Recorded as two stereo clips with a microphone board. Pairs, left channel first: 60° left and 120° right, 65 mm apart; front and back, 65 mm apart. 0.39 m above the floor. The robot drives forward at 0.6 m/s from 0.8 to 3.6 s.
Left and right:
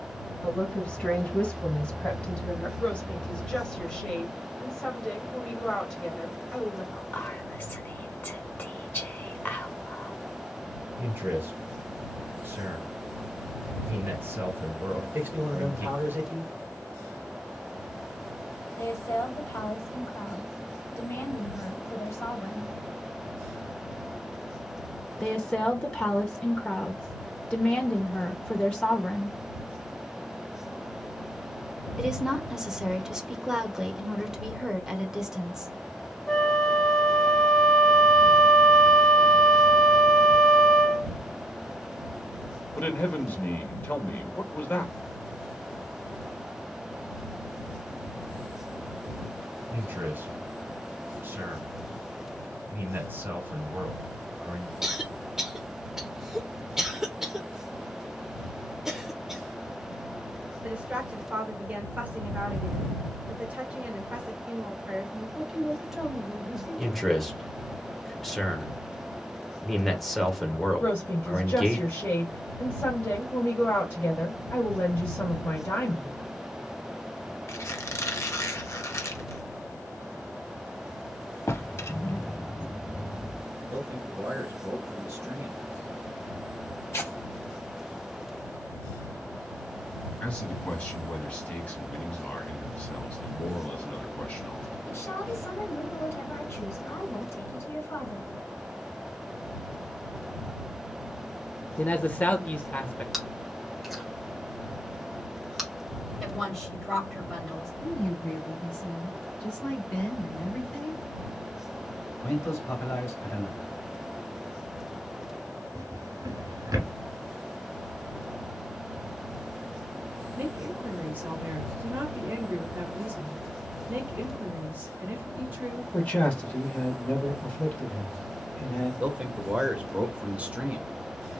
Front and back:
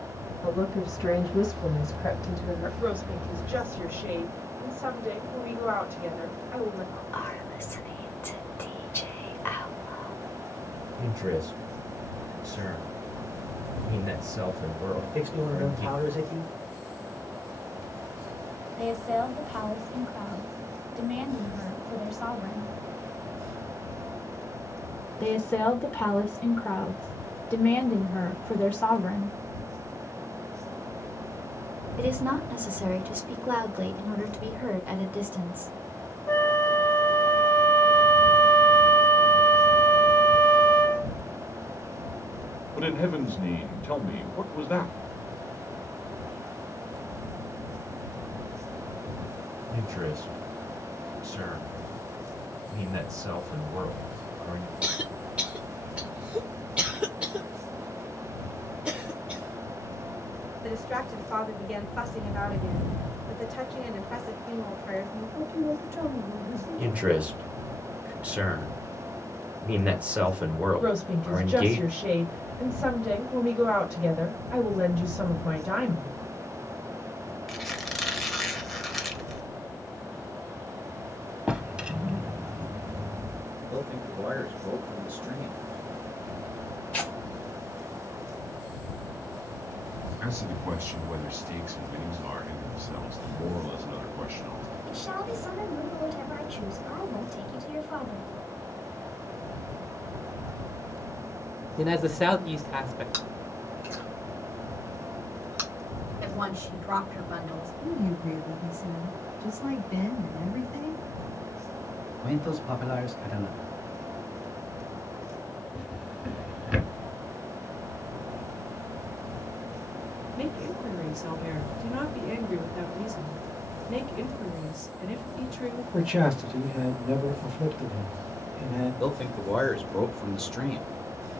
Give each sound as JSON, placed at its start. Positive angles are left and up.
{"t": 0.4, "sound": "a woman speaking", "azimuth_deg": -5, "distance_m": 2.5}
{"t": 2.8, "sound": "a woman speaking", "azimuth_deg": 120, "distance_m": 1.5}
{"t": 6.9, "sound": "whispering", "azimuth_deg": 30, "distance_m": 1.6}
{"t": 11.0, "sound": "a man speaking", "azimuth_deg": 180, "distance_m": 2.5}
{"t": 14.9, "sound": "a man speaking", "azimuth_deg": -155, "distance_m": 1.8}
{"t": 18.8, "sound": "a woman speaking", "azimuth_deg": 95, "distance_m": 1.8}
{"t": 25.2, "sound": "a woman speaking", "azimuth_deg": 15, "distance_m": 0.8}
{"t": 32.0, "sound": "a woman speaking", "azimuth_deg": 165, "distance_m": 1.0}
{"t": 36.3, "sound": "a flute", "azimuth_deg": -20, "distance_m": 0.7}
{"t": 42.8, "sound": "a man speaking", "azimuth_deg": 35, "distance_m": 1.1}
{"t": 49.7, "sound": "a man speaking", "azimuth_deg": -175, "distance_m": 2.5}
{"t": 54.8, "sound": "a cough", "azimuth_deg": 175, "distance_m": 0.8}
{"t": 60.6, "sound": "a woman speaking", "azimuth_deg": -85, "distance_m": 1.5}
{"t": 65.3, "sound": "a man speaking", "azimuth_deg": 160, "distance_m": 1.6}
{"t": 66.8, "sound": "a man speaking", "azimuth_deg": 145, "distance_m": 1.1}
{"t": 70.8, "sound": "a woman speaking", "azimuth_deg": 105, "distance_m": 1.3}
{"t": 77.5, "sound": "a squeak", "azimuth_deg": 85, "distance_m": 0.9}
{"t": 81.5, "sound": "a drawer", "azimuth_deg": 105, "distance_m": 0.5}
{"t": 83.7, "sound": "a man speaking", "azimuth_deg": -135, "distance_m": 2.0}
{"t": 86.9, "sound": "tearing paper", "azimuth_deg": 60, "distance_m": 1.2}
{"t": 90.2, "sound": "a man speaking", "azimuth_deg": 130, "distance_m": 1.9}
{"t": 94.9, "sound": "a woman speaking", "azimuth_deg": 100, "distance_m": 2.5}
{"t": 101.8, "sound": "a man speaking", "azimuth_deg": 90, "distance_m": 0.8}
{"t": 103.1, "sound": "chewing", "azimuth_deg": 150, "distance_m": 1.5}
{"t": 106.2, "sound": "a woman speaking", "azimuth_deg": 145, "distance_m": 1.7}
{"t": 107.8, "sound": "a woman speaking", "azimuth_deg": 35, "distance_m": 1.4}
{"t": 112.2, "sound": "a man speaking", "azimuth_deg": 95, "distance_m": 2.0}
{"t": 115.8, "sound": "a drawer", "azimuth_deg": -110, "distance_m": 1.6}
{"t": 120.4, "sound": "a woman speaking", "azimuth_deg": -85, "distance_m": 1.1}
{"t": 125.9, "sound": "a man speaking", "azimuth_deg": 110, "distance_m": 1.6}
{"t": 129.0, "sound": "a man speaking", "azimuth_deg": -75, "distance_m": 1.0}